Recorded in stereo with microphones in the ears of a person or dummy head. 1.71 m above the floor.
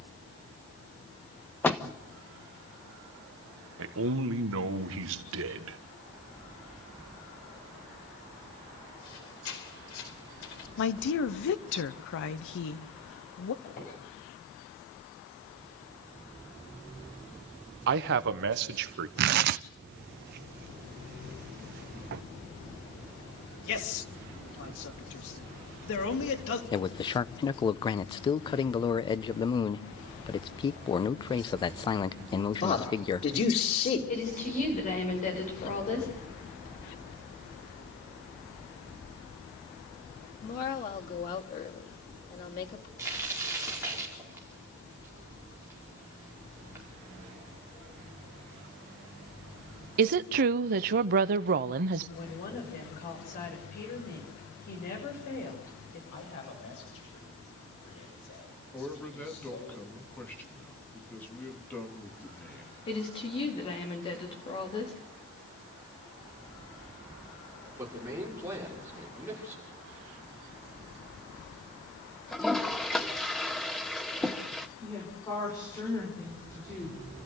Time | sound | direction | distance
1.6 | a door slam | 5° left (ahead or behind) | 1.2 m
3.8 | a man speaking | 75° right (ahead or behind) | 1.6 m
9.0 | a squeak | 70° left (ahead or behind) | 3.5 m
10.8 | a woman speaking | 65° left (ahead or behind) | 1.1 m
13.6 | a squeak | 45° left (ahead or behind) | 7.5 m
17.9 | a man speaking | 60° right (ahead or behind) | 1.0 m
19.2 | tearing paper | 55° right (ahead or behind) | 0.5 m
23.7 | a man speaking | 75° left (ahead or behind) | 4 m
26.7 | a man speaking | 25° left (ahead or behind) | 0.7 m
32.6 | a man speaking | 55° left (ahead or behind) | 3 m
34.1 | a woman speaking | 40° left (ahead or behind) | 8 m
40.4 | a woman speaking | 50° left (ahead or behind) | 2.5 m
43.0 | a crack | 15° right (ahead or behind) | 5 m
50.0 | a woman speaking | 40° right (ahead or behind) | 0.6 m
52.1 | a woman speaking | 45° left (ahead or behind) | 7.5 m
56.1 | a man speaking | 70° left (ahead or behind) | 8 m
58.7 | a man speaking | 5° left (ahead or behind) | 3 m
62.9 | a woman speaking | 25° left (ahead or behind) | 4 m
67.8 | a man speaking | 10° right (ahead or behind) | 6 m
72.3 | a toilet flushing | centre (ahead or behind) | 1.6 m
74.8 | a woman speaking | 15° left (ahead or behind) | 6 m